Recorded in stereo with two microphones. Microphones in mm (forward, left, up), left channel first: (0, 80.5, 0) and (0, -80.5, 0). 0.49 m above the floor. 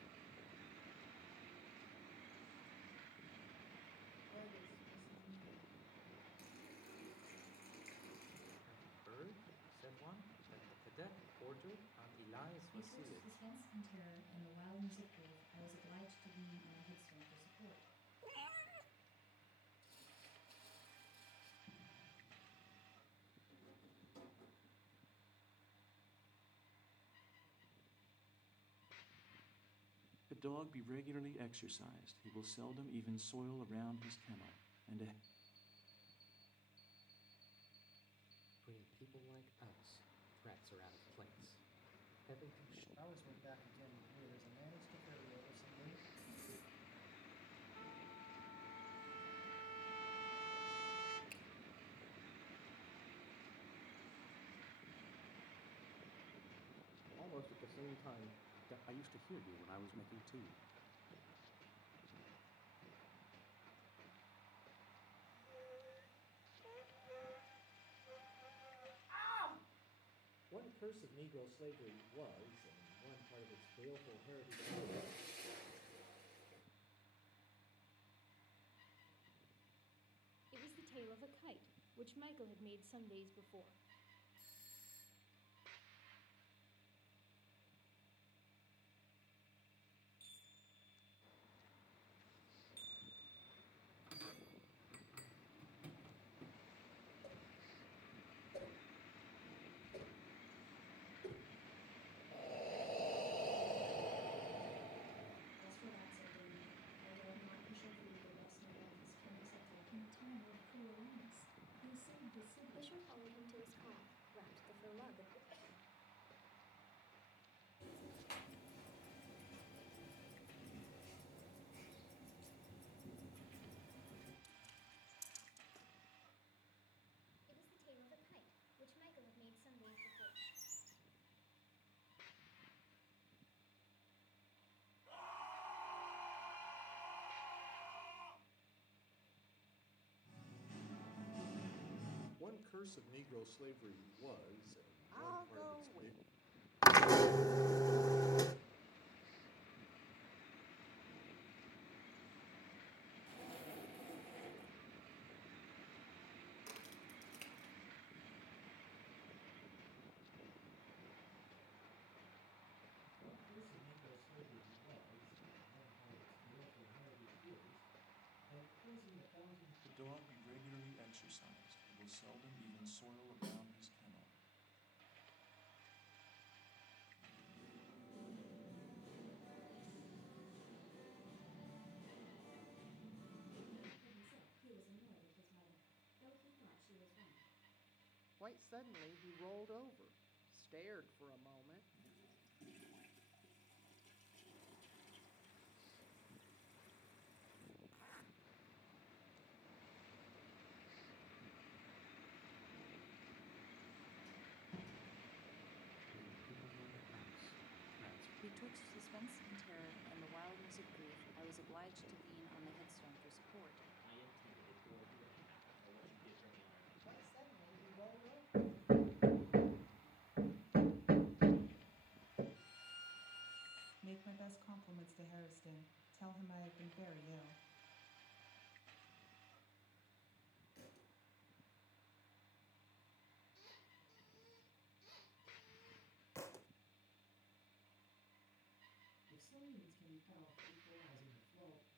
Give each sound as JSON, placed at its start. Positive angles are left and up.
{"t": 4.3, "sound": "a woman speaking", "side_deg": 60, "distance_m": 2.5}
{"t": 6.4, "sound": "a running tap", "side_deg": 70, "distance_m": 5.5}
{"t": 8.7, "sound": "a man speaking", "side_deg": 20, "distance_m": 1.8}
{"t": 12.7, "sound": "a woman speaking", "side_deg": 50, "distance_m": 5.5}
{"t": 18.2, "sound": "a cat meowing", "side_deg": -35, "distance_m": 0.6}
{"t": 19.8, "sound": "crumpling", "side_deg": 65, "distance_m": 10.0}
{"t": 21.7, "sound": "footsteps", "side_deg": 25, "distance_m": 2.0}
{"t": 23.5, "sound": "a rattle", "side_deg": 60, "distance_m": 7.5}
{"t": 30.3, "sound": "a man speaking", "side_deg": -5, "distance_m": 0.8}
{"t": 35.2, "sound": "an alarm clock", "side_deg": 65, "distance_m": 5.5}
{"t": 38.6, "sound": "a man speaking", "side_deg": 30, "distance_m": 1.2}
{"t": 43.0, "sound": "a man speaking", "side_deg": 25, "distance_m": 2.5}
{"t": 46.1, "sound": "a zipper", "side_deg": 80, "distance_m": 5.0}
{"t": 47.8, "sound": "a trumpet", "side_deg": 75, "distance_m": 2.5}
{"t": 51.3, "sound": "a finger snap", "side_deg": 60, "distance_m": 2.0}
{"t": 57.2, "sound": "a man speaking", "side_deg": 25, "distance_m": 1.1}
{"t": 58.9, "sound": "a man speaking", "side_deg": 25, "distance_m": 0.7}
{"t": 65.2, "sound": "a squeak", "side_deg": 0, "distance_m": 1.0}
{"t": 69.1, "sound": "a shout", "side_deg": 20, "distance_m": 3.5}
{"t": 70.5, "sound": "a man speaking", "side_deg": 30, "distance_m": 1.6}
{"t": 74.5, "sound": "a splash", "side_deg": 75, "distance_m": 8.5}
{"t": 80.5, "sound": "a woman speaking", "side_deg": -35, "distance_m": 0.9}
{"t": 84.4, "sound": "a doorbell", "side_deg": 60, "distance_m": 3.0}
{"t": 90.2, "sound": "a chime", "side_deg": 70, "distance_m": 5.5}
{"t": 93.9, "sound": "a bell", "side_deg": -10, "distance_m": 1.3}
{"t": 97.2, "sound": "a whoosh", "side_deg": 80, "distance_m": 9.0}
{"t": 102.3, "sound": "breathing", "side_deg": 60, "distance_m": 2.5}
{"t": 105.6, "sound": "a woman speaking", "side_deg": 80, "distance_m": 6.0}
{"t": 109.9, "sound": "a woman speaking", "side_deg": 55, "distance_m": 4.0}
{"t": 112.8, "sound": "a woman speaking", "side_deg": 0, "distance_m": 2.5}
{"t": 115.3, "sound": "a sneeze", "side_deg": 55, "distance_m": 2.0}
{"t": 117.8, "sound": "ticking", "side_deg": 80, "distance_m": 7.0}
{"t": 124.4, "sound": "crushing", "side_deg": 20, "distance_m": 6.5}
{"t": 127.5, "sound": "a woman speaking", "side_deg": 65, "distance_m": 2.5}
{"t": 129.8, "sound": "a bird", "side_deg": -40, "distance_m": 0.8}
{"t": 135.1, "sound": "a scream", "side_deg": 10, "distance_m": 4.5}
{"t": 140.2, "sound": "singing", "side_deg": 55, "distance_m": 3.0}
{"t": 142.4, "sound": "a man speaking", "side_deg": 25, "distance_m": 1.5}
{"t": 145.1, "sound": "a woman speaking", "side_deg": -25, "distance_m": 0.8}
{"t": 146.8, "sound": "a drill", "side_deg": 20, "distance_m": 0.8}
{"t": 153.3, "sound": "a zipper", "side_deg": 35, "distance_m": 2.5}
{"t": 156.7, "sound": "a crack", "side_deg": 50, "distance_m": 3.0}
{"t": 163.2, "sound": "a man speaking", "side_deg": 65, "distance_m": 3.5}
{"t": 169.8, "sound": "a man speaking", "side_deg": -5, "distance_m": 2.0}
{"t": 173.4, "sound": "a snare drum", "side_deg": 30, "distance_m": 4.5}
{"t": 177.2, "sound": "singing", "side_deg": 45, "distance_m": 5.5}
{"t": 184.0, "sound": "a woman speaking", "side_deg": 55, "distance_m": 5.0}
{"t": 188.4, "sound": "a woman speaking", "side_deg": -10, "distance_m": 0.7}
{"t": 191.9, "sound": "a toilet flushing", "side_deg": 50, "distance_m": 2.0}
{"t": 197.9, "sound": "a zipper", "side_deg": 10, "distance_m": 1.1}
{"t": 204.2, "sound": "a rattle", "side_deg": 45, "distance_m": 6.5}
{"t": 206.1, "sound": "a man speaking", "side_deg": -10, "distance_m": 1.5}
{"t": 208.4, "sound": "a woman speaking", "side_deg": 0, "distance_m": 0.9}
{"t": 214.0, "sound": "a man speaking", "side_deg": 80, "distance_m": 8.0}
{"t": 217.1, "sound": "a woman speaking", "side_deg": 45, "distance_m": 3.5}
{"t": 218.5, "sound": "hammering", "side_deg": -70, "distance_m": 0.8}
{"t": 222.6, "sound": "a violin", "side_deg": 30, "distance_m": 4.5}
{"t": 224.0, "sound": "a woman speaking", "side_deg": 40, "distance_m": 3.0}
{"t": 230.8, "sound": "a thud", "side_deg": 85, "distance_m": 3.5}
{"t": 233.6, "sound": "a squeak", "side_deg": 80, "distance_m": 5.5}
{"t": 236.3, "sound": "a thud", "side_deg": 15, "distance_m": 0.6}
{"t": 239.3, "sound": "a woman speaking", "side_deg": 70, "distance_m": 5.5}